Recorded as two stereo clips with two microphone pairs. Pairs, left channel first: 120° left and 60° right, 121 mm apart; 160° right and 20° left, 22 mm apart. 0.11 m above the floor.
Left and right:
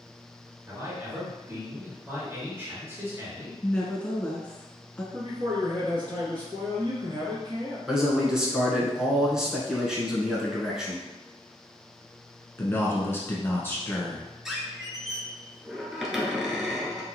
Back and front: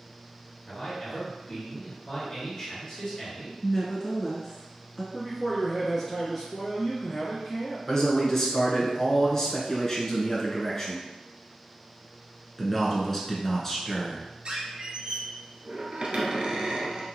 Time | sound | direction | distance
0.7 | a man speaking | 120° right | 1.9 m
3.6 | a woman speaking | 165° left | 1.2 m
5.1 | a man speaking | 60° right | 1.7 m
7.9 | a man speaking | 140° right | 1.2 m
12.6 | a man speaking | 145° left | 1.1 m
14.4 | a squeak | 30° left | 0.9 m